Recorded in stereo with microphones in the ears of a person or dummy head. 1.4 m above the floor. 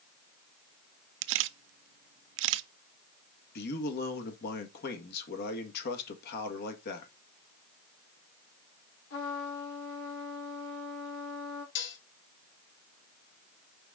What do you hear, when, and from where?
1.2 s a camera shutter: 60° right (ahead or behind), 0.5 m
3.5 s a man speaking: 55° left (ahead or behind), 1.7 m
9.1 s a trumpet: 85° left, 3.5 m
11.8 s dishes clattering: 65° left (ahead or behind), 1.6 m